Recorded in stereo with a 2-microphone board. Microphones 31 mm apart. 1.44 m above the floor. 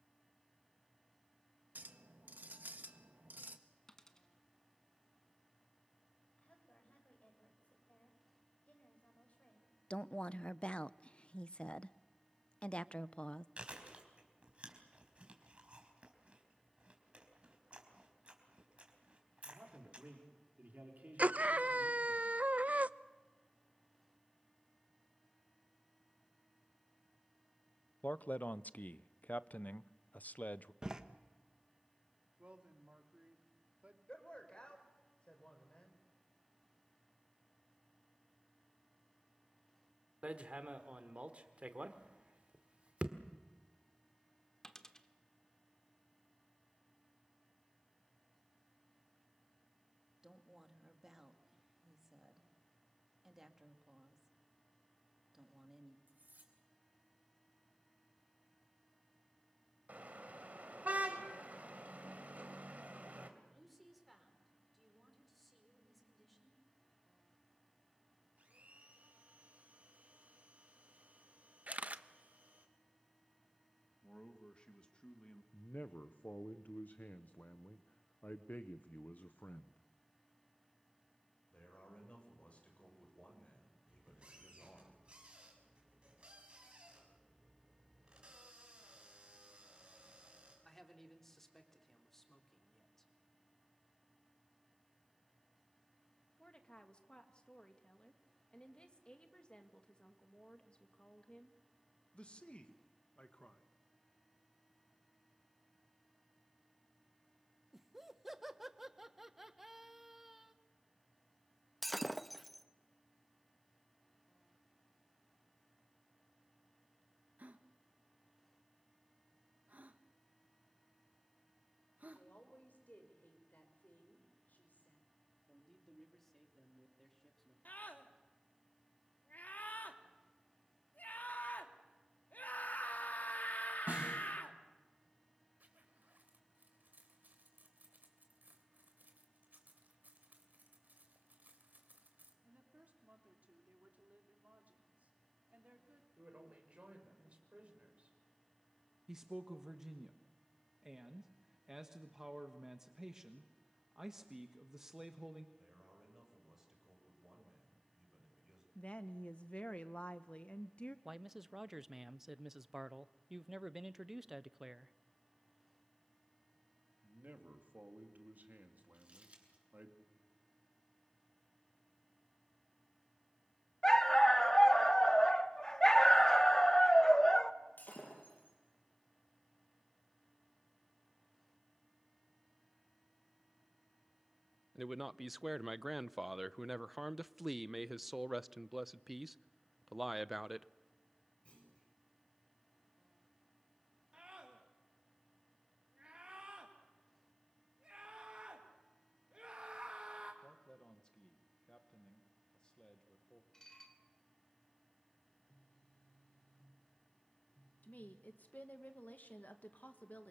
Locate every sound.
1.8 s a clink: 75° right (ahead or behind), 1.3 m
3.9 s a dropped coin: 20° left (ahead or behind), 1.8 m
6.4 s a woman speaking: 50° left (ahead or behind), 6 m
9.9 s a woman speaking: 40° left (ahead or behind), 0.6 m
13.6 s chewing: 40° right (ahead or behind), 4 m
19.4 s a man speaking: 65° right (ahead or behind), 4.5 m
21.2 s a scream: 55° right (ahead or behind), 0.7 m
28.0 s a man speaking: 60° left (ahead or behind), 0.6 m
30.8 s a door slam: 25° right (ahead or behind), 1.3 m
32.4 s a man speaking: 45° right (ahead or behind), 2.5 m
34.1 s a man speaking: 35° left (ahead or behind), 4.5 m
40.2 s hammering: 45° right (ahead or behind), 1.6 m
44.6 s a dropped coin: 15° left (ahead or behind), 1.4 m
50.2 s a woman speaking: 10° right (ahead or behind), 2.5 m
56.1 s cutlery clinking: 75° right (ahead or behind), 4.5 m
59.9 s a car horn: 60° right (ahead or behind), 2.5 m
63.4 s a woman speaking: centre (ahead or behind), 4.5 m
68.4 s a blender: 55° right (ahead or behind), 2.5 m
71.7 s a camera shutter: 55° right (ahead or behind), 0.8 m
74.0 s a man speaking: 35° left (ahead or behind), 1.6 m
75.5 s a man speaking: 65° left (ahead or behind), 0.8 m
81.5 s a man speaking: 40° left (ahead or behind), 7.5 m
83.9 s a squeak: 35° right (ahead or behind), 8 m
90.7 s a man speaking: 15° left (ahead or behind), 3 m
96.4 s a woman speaking: 30° left (ahead or behind), 2.5 m
102.1 s a man speaking: 35° left (ahead or behind), 1.9 m
107.7 s laughter: 5° right (ahead or behind), 1.4 m
111.8 s breaking glass: centre (ahead or behind), 0.8 m
117.4 s a gasp: 60° right (ahead or behind), 1.3 m
122.2 s a woman speaking: 65° left (ahead or behind), 5.5 m
125.5 s a man speaking: 10° left (ahead or behind), 3 m
127.7 s a scream: 65° left (ahead or behind), 2.5 m
133.9 s a snare drum: 60° right (ahead or behind), 8.5 m
135.6 s a zipper: 70° right (ahead or behind), 3 m
142.4 s a woman speaking: 55° right (ahead or behind), 3 m
146.2 s a woman speaking: 45° right (ahead or behind), 6 m
149.1 s a man speaking: 20° right (ahead or behind), 1.2 m
155.6 s a man speaking: 15° right (ahead or behind), 7 m
158.8 s a woman speaking: 45° left (ahead or behind), 0.7 m
161.1 s a man speaking: 10° right (ahead or behind), 0.6 m
167.0 s a man speaking: 65° right (ahead or behind), 2.5 m
168.9 s crumpling: 40° right (ahead or behind), 6.5 m
173.8 s a dog barking: 20° left (ahead or behind), 0.9 m
177.8 s breaking glass: 70° left (ahead or behind), 7.5 m
184.8 s a man speaking: 10° right (ahead or behind), 0.6 m
191.4 s a clunk: 40° left (ahead or behind), 8 m
194.1 s a scream: 30° right (ahead or behind), 2.5 m
200.4 s a man speaking: 30° left (ahead or behind), 1.6 m
203.5 s dishes clattering: 15° left (ahead or behind), 3 m
205.3 s a phone buzzing: 65° left (ahead or behind), 2.0 m
207.8 s a woman speaking: 65° left (ahead or behind), 2.0 m